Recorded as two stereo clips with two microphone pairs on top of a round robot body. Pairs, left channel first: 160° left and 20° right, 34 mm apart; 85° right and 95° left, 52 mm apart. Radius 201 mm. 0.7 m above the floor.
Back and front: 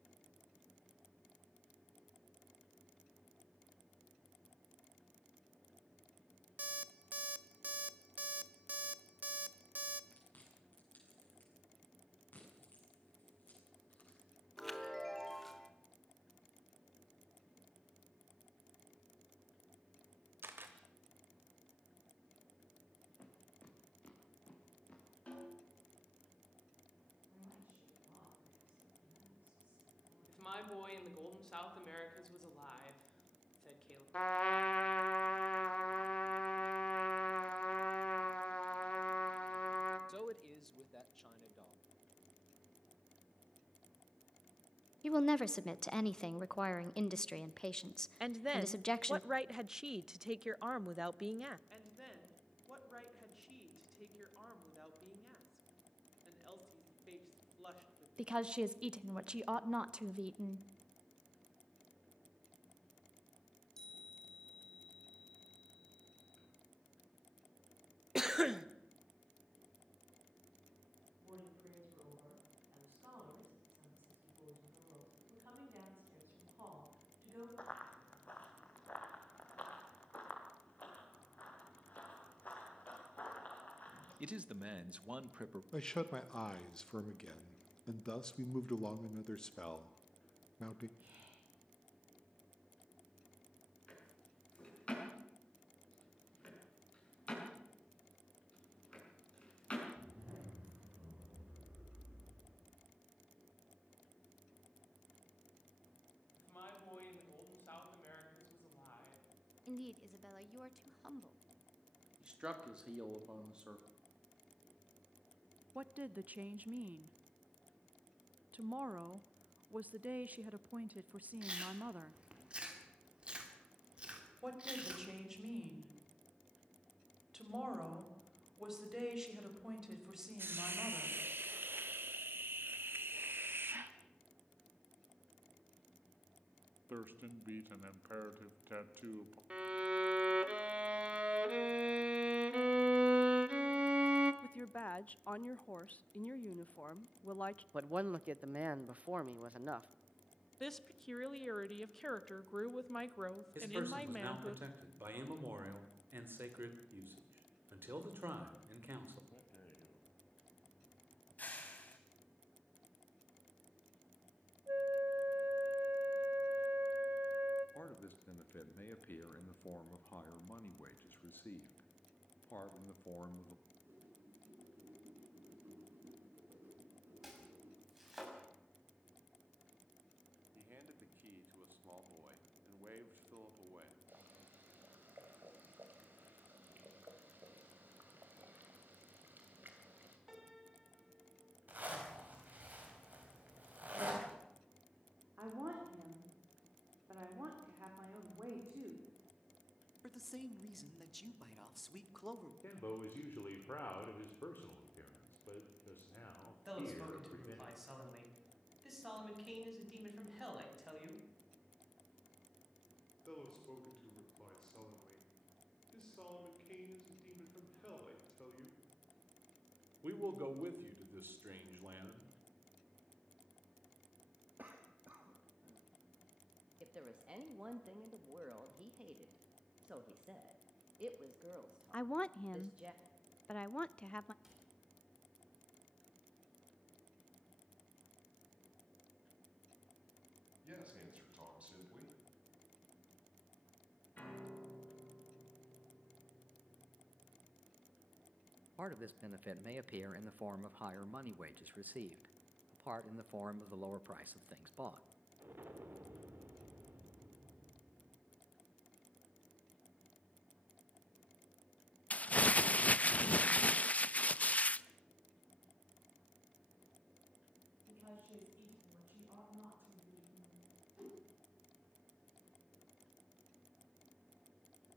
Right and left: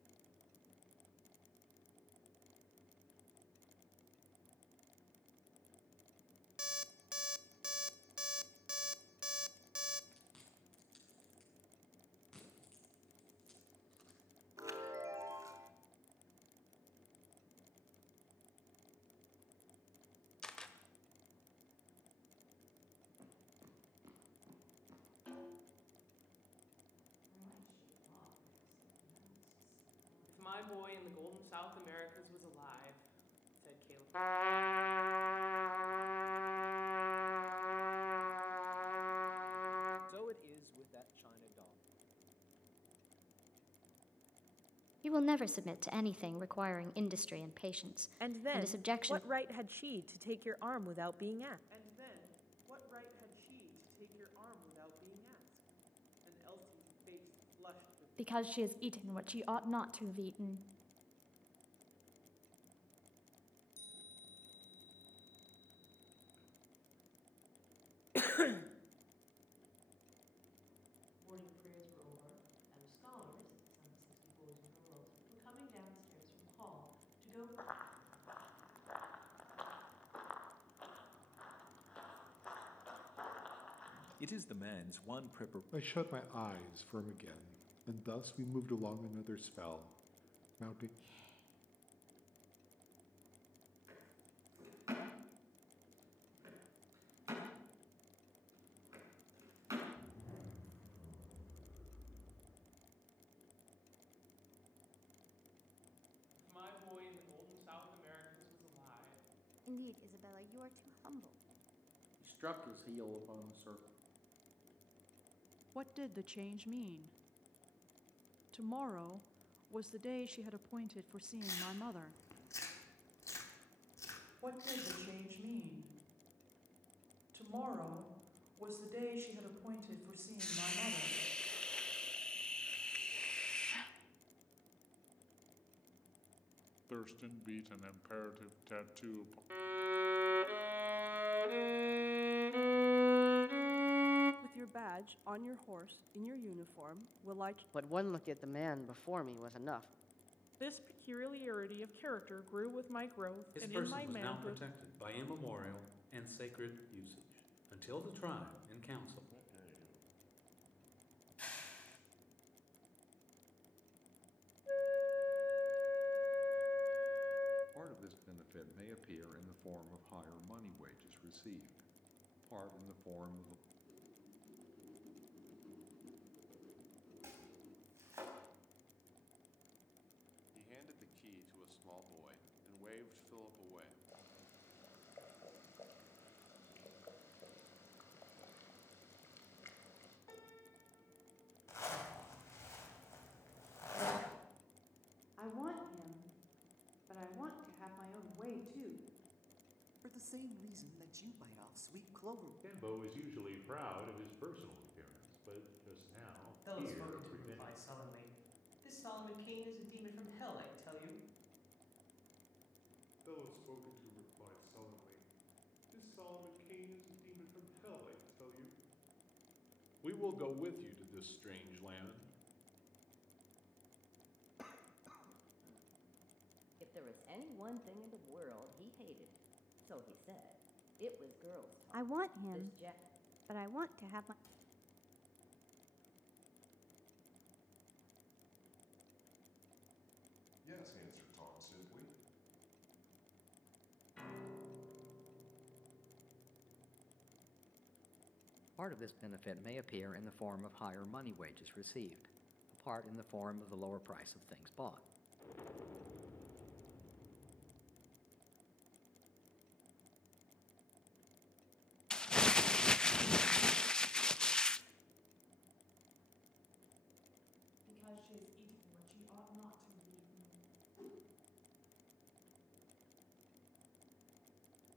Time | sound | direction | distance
6.6 | an alarm clock | 20° left | 0.8 m
10.1 | chewing | 160° right | 7.5 m
14.6 | a chime | 75° left | 1.2 m
20.4 | a camera shutter | 10° right | 1.0 m
23.2 | footsteps | 110° left | 4 m
25.3 | a snare drum | 145° right | 8 m
27.3 | a woman speaking | 55° right | 9.5 m
30.3 | a woman speaking | 130° right | 3.5 m
34.1 | a trumpet | 145° right | 1.8 m
40.1 | a man speaking | 125° right | 1.0 m
45.0 | a woman speaking | 140° left | 1.0 m
48.2 | a woman speaking | 60° left | 0.6 m
51.7 | a woman speaking | 65° left | 3 m
58.2 | a woman speaking | 40° left | 1.2 m
63.8 | a chime | 130° right | 4 m
68.2 | a cough | 100° right | 1.2 m
71.2 | a woman speaking | 15° right | 8 m
77.6 | running footsteps | 140° right | 1.6 m
84.2 | a man speaking | 70° right | 1.2 m
85.7 | a man speaking | 140° right | 1.1 m
91.0 | whispering | 10° left | 6.5 m
93.9 | a drawer | 100° left | 6.5 m
100.0 | a zipper | 60° right | 8.5 m
106.4 | a woman speaking | 150° left | 5.5 m
109.7 | a woman speaking | 70° left | 1.0 m
112.2 | a man speaking | 45° left | 2 m
115.8 | a woman speaking | 20° left | 0.6 m
121.4 | chewing | 80° right | 3 m
124.4 | a woman speaking | 55° left | 4.5 m
130.4 | a hiss | 15° right | 1.3 m
136.9 | a man speaking | 5° right | 1.4 m
139.5 | a violin | 40° left | 0.9 m
144.4 | a woman speaking | 135° left | 0.7 m
147.7 | a man speaking | 35° right | 0.7 m
150.6 | a woman speaking | 125° right | 1.1 m
153.6 | a man speaking | 35° right | 2.5 m
159.3 | a rattle | 155° right | 0.8 m
164.7 | a flute | 30° right | 0.8 m
167.8 | a man speaking | 165° left | 1.4 m
173.7 | a whoosh | 15° right | 5.5 m
177.2 | chopping | 65° left | 6.5 m
180.5 | a man speaking | 5° left | 2 m
184.1 | boiling | 50° right | 2.5 m
190.3 | a piano | 100° right | 3 m
191.7 | a zipper | 60° right | 5 m
195.4 | a woman speaking | 5° right | 3 m
200.0 | a man speaking | 75° left | 1.7 m
202.6 | a man speaking | 155° left | 2.5 m
206.7 | a man speaking | 105° right | 6.5 m
213.2 | a man speaking | 130° right | 3.5 m
220.0 | a man speaking | 25° right | 2.5 m
224.6 | a cough | 10° left | 2 m
226.8 | a woman speaking | 40° left | 1.4 m
231.9 | a woman speaking | 115° left | 0.6 m
234.4 | a cupboard door | 100° right | 7 m
240.6 | a man speaking | 70° right | 5 m
244.2 | a piano | 160° right | 6.5 m
248.8 | a man speaking | 40° right | 1.0 m
255.4 | an explosion | 40° right | 1.0 m
262.1 | crumpling | 160° right | 0.6 m
267.9 | a woman speaking | straight ahead | 9.5 m
270.9 | a whoosh | 80° right | 7 m